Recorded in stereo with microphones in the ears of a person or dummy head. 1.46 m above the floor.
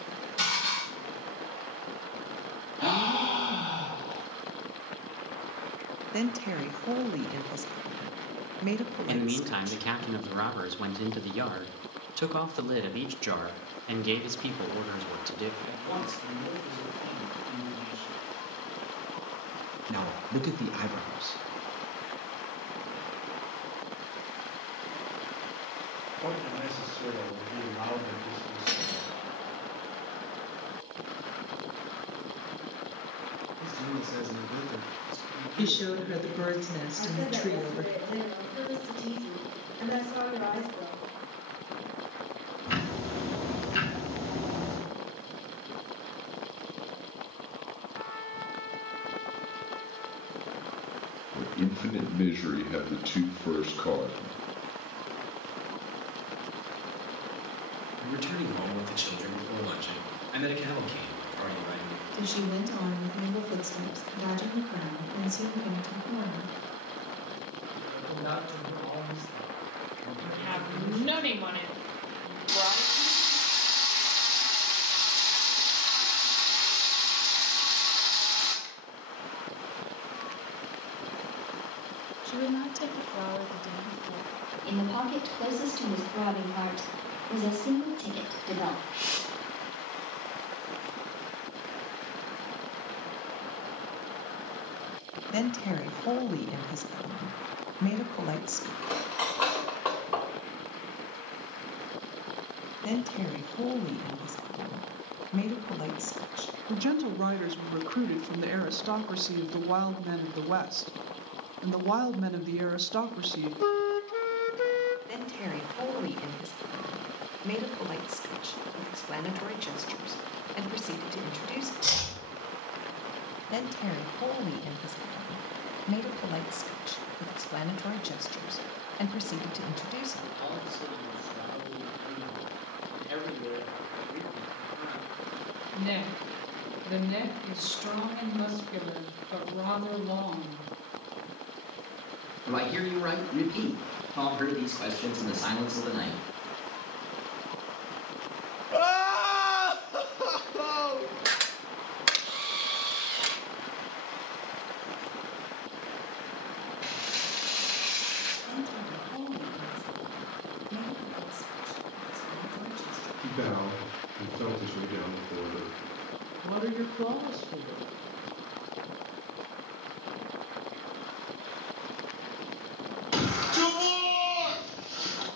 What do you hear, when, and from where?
0.4 s dishes clattering: 65° right (ahead or behind), 4.5 m
2.8 s a gasp: 25° right (ahead or behind), 3.5 m
6.1 s a woman speaking: 45° right (ahead or behind), 0.6 m
9.1 s a man speaking: 75° right (ahead or behind), 0.8 m
15.6 s a man speaking: 65° right (ahead or behind), 4 m
19.9 s a man speaking: 55° right (ahead or behind), 0.7 m
26.2 s a man speaking: 40° right (ahead or behind), 1.9 m
28.7 s cutlery clinking: 50° right (ahead or behind), 1.9 m
33.6 s a man speaking: 80° right, 0.9 m
35.6 s a woman speaking: 10° left (ahead or behind), 2.5 m
36.9 s a woman speaking: 70° right (ahead or behind), 5 m
42.7 s ticking: 15° right (ahead or behind), 2.5 m
47.9 s a trumpet: 70° right (ahead or behind), 2 m
51.3 s a man speaking: 15° left (ahead or behind), 1.8 m
58.0 s a man speaking: 65° right (ahead or behind), 2.5 m
62.1 s a woman speaking: 65° right (ahead or behind), 2.5 m
67.8 s a man speaking: 75° right (ahead or behind), 1.6 m
70.2 s a woman speaking: 25° right (ahead or behind), 1.6 m
72.5 s a drill: 20° right (ahead or behind), 2.5 m
78.6 s a finger snap: 55° right (ahead or behind), 2.5 m
82.2 s a woman speaking: 60° left (ahead or behind), 0.7 m
84.6 s a woman speaking: 30° right (ahead or behind), 4 m
88.9 s a whoosh: 10° right (ahead or behind), 1.4 m
95.3 s a woman speaking: 30° left (ahead or behind), 1.0 m
98.8 s cutlery clinking: 10° right (ahead or behind), 2.5 m
102.8 s a woman speaking: 35° left (ahead or behind), 1.1 m
106.7 s a woman speaking: 75° right (ahead or behind), 0.5 m
113.6 s a flute: 70° left (ahead or behind), 0.5 m
115.1 s a woman speaking: 5° right (ahead or behind), 1.1 m
121.8 s chopping: 70° right (ahead or behind), 2.5 m
123.5 s a woman speaking: 50° left (ahead or behind), 0.7 m
130.3 s a man speaking: 55° right (ahead or behind), 2.5 m
135.7 s a woman speaking: 55° right (ahead or behind), 2.5 m
142.5 s a man speaking: 5° right (ahead or behind), 4 m
148.7 s crying: 5° left (ahead or behind), 0.7 m
151.2 s a camera shutter: 55° right (ahead or behind), 1.0 m
156.8 s dishes clattering: 5° right (ahead or behind), 3.5 m
158.4 s a woman speaking: 45° right (ahead or behind), 2.5 m
163.2 s a man speaking: 50° right (ahead or behind), 1.7 m
166.4 s a woman speaking: 55° right (ahead or behind), 1.0 m
173.1 s a shout: 30° right (ahead or behind), 4.5 m